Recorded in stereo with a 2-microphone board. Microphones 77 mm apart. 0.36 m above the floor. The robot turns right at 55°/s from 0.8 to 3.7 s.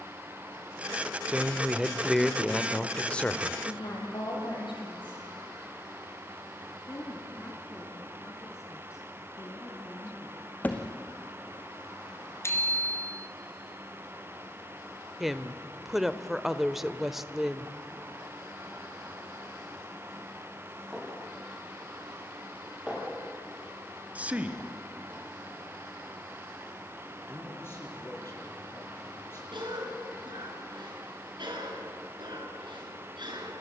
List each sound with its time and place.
1.3 s a man speaking: 15° right (ahead or behind), 1.1 m; by 3.5 s 20° left (ahead or behind), 1.1 m
3.6 s a woman speaking: 80° left, 9 m; by 5.2 s 75° left (ahead or behind), 9 m
6.9 s a woman speaking: 40° left (ahead or behind), 4 m
10.6 s a thud: 20° left (ahead or behind), 2.5 m
12.4 s a bicycle bell: 35° left (ahead or behind), 3.5 m
15.2 s a woman speaking: centre (ahead or behind), 1.1 m
20.9 s a clink: 10° right (ahead or behind), 8 m
24.1 s a man speaking: 15° right (ahead or behind), 1.9 m
27.2 s a man speaking: 30° left (ahead or behind), 8.5 m
29.5 s a cough: 75° right (ahead or behind), 5.5 m